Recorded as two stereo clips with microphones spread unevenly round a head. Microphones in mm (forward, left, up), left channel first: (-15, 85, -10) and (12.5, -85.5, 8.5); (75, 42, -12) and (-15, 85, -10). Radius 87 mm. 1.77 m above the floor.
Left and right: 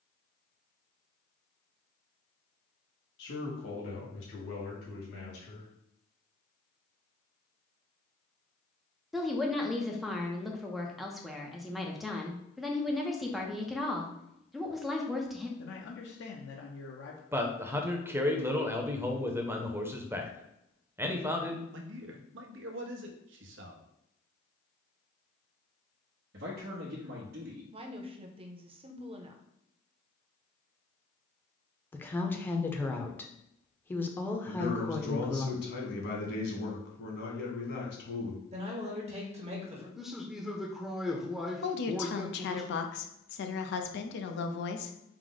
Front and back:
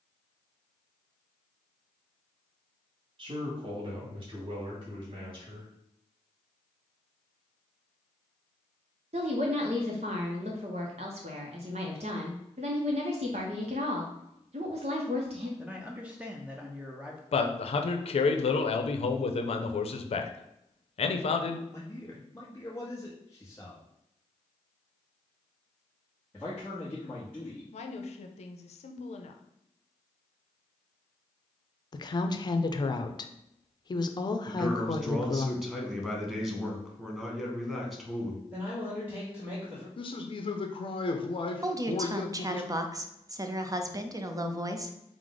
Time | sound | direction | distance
3.2 | a man speaking | 125° left | 0.8 m
9.1 | a woman speaking | 170° right | 0.5 m
15.6 | a man speaking | 80° left | 0.6 m
17.3 | a man speaking | 5° right | 0.6 m
21.7 | a man speaking | 100° right | 0.7 m
26.3 | a man speaking | 105° right | 0.8 m
27.7 | a woman speaking | 20° right | 0.6 m
31.9 | a woman speaking | 20° left | 0.5 m
34.5 | a man speaking | 70° left | 1.3 m
38.5 | a man speaking | 130° right | 1.0 m
40.0 | a man speaking | 5° left | 0.5 m
41.6 | a woman speaking | 105° left | 0.6 m